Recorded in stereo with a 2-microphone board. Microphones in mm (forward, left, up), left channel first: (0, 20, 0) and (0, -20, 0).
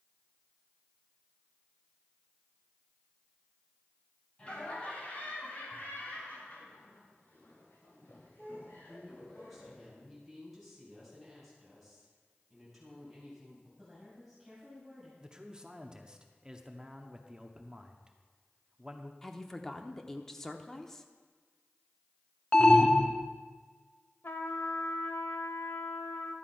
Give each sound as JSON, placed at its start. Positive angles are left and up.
{"t": 4.4, "sound": "laughter", "side_deg": 25, "distance_m": 4.5}
{"t": 8.9, "sound": "a woman speaking", "side_deg": 0, "distance_m": 4.0}
{"t": 13.8, "sound": "a woman speaking", "side_deg": -10, "distance_m": 3.5}
{"t": 15.2, "sound": "a man speaking", "side_deg": -20, "distance_m": 0.9}
{"t": 19.2, "sound": "a woman speaking", "side_deg": 10, "distance_m": 0.8}
{"t": 22.5, "sound": "an alarm", "side_deg": 20, "distance_m": 0.5}
{"t": 24.2, "sound": "a trumpet", "side_deg": 70, "distance_m": 0.9}